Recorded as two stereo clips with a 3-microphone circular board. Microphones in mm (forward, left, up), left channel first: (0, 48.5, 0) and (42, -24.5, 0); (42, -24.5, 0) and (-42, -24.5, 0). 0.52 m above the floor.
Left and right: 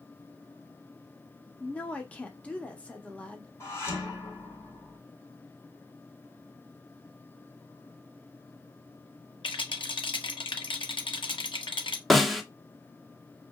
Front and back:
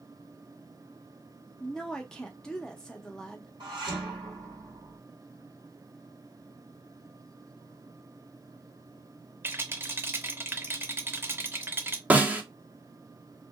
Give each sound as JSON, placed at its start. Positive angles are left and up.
{"t": 1.6, "sound": "a woman speaking", "azimuth_deg": 70, "distance_m": 0.6}
{"t": 3.6, "sound": "dishes clattering", "azimuth_deg": 170, "distance_m": 1.9}
{"t": 9.4, "sound": "a rattle", "azimuth_deg": 120, "distance_m": 0.5}
{"t": 12.1, "sound": "a snare drum", "azimuth_deg": -150, "distance_m": 0.6}